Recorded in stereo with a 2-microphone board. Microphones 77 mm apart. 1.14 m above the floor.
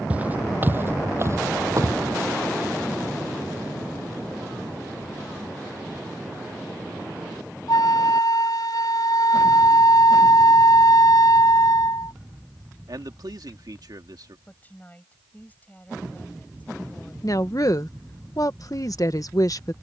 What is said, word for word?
And the pleasing feature of this. But tonight, these tatters. Now Ruth, while pleased at his wish for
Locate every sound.
0.1 s footsteps: 20° right (ahead or behind); by 1.9 s 50° right (ahead or behind)
7.7 s a flute: 60° left (ahead or behind)
12.9 s a man speaking: 65° right (ahead or behind)
14.5 s a woman speaking: 20° left (ahead or behind)
17.2 s a woman speaking: 55° left (ahead or behind)